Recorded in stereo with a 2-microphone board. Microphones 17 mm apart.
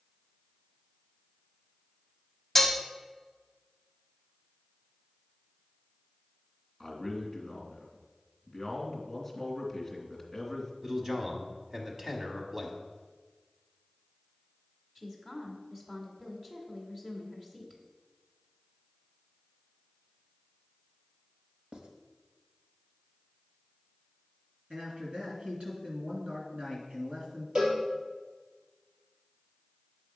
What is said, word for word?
I really do not know. Beyond once more repeating that everything. Little John and the tenor like She's gone, responded Billy, cheerfully resuming her seat. And after that he took them one dark night and left them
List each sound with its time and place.
2.5 s dishes clattering: 15° left (ahead or behind), 0.6 m
6.8 s a man speaking: 10° left (ahead or behind), 2.5 m
10.8 s a man speaking: 15° right (ahead or behind), 1.1 m
14.9 s a woman speaking: 15° right (ahead or behind), 1.8 m
21.7 s writing: 75° right (ahead or behind), 1.3 m
24.7 s a man speaking: 65° right (ahead or behind), 2.5 m
27.6 s a cowbell: 45° right (ahead or behind), 2.5 m